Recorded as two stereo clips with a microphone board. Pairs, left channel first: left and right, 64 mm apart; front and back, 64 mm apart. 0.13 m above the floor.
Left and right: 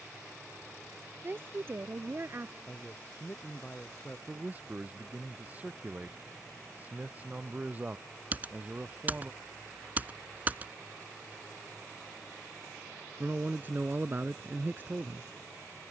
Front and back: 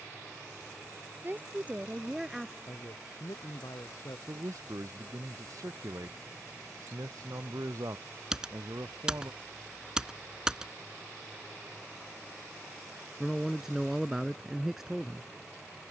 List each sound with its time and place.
1.2 s a woman speaking: 135° right; by 2.6 s 90° right
2.7 s a man speaking: 25° left
4.3 s a man speaking: 155° right
8.3 s typing on a keyboard: 115° right
13.2 s a man speaking: 105° right